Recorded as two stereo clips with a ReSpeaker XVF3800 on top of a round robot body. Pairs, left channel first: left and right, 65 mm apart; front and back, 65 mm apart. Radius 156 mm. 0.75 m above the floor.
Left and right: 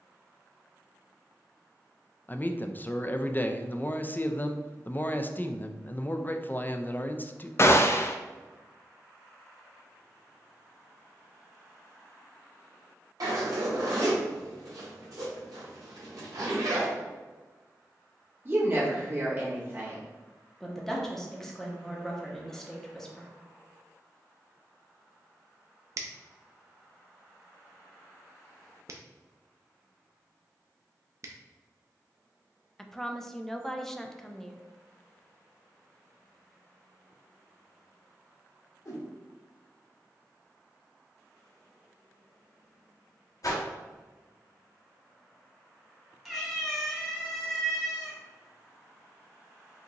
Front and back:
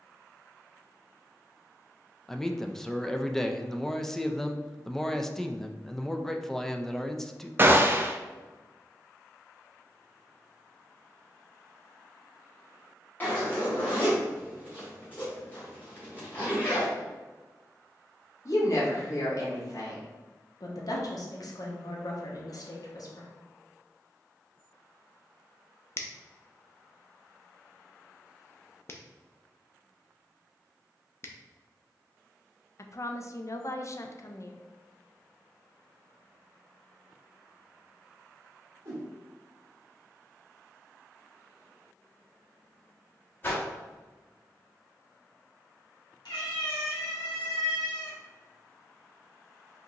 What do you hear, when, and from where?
2.3 s a man speaking: 80° left, 0.5 m
7.6 s a gunshot: 130° left, 0.5 m
13.2 s a zipper: 60° right, 1.6 m
18.4 s a woman speaking: 35° right, 1.4 m
20.6 s a woman speaking: 5° left, 1.2 m
26.0 s a finger snap: 50° right, 0.7 m
32.8 s a woman speaking: 10° left, 0.7 m
38.9 s a whoosh: 130° left, 1.4 m
43.4 s a whoosh: 60° left, 1.2 m
46.2 s a cat meowing: 5° right, 1.7 m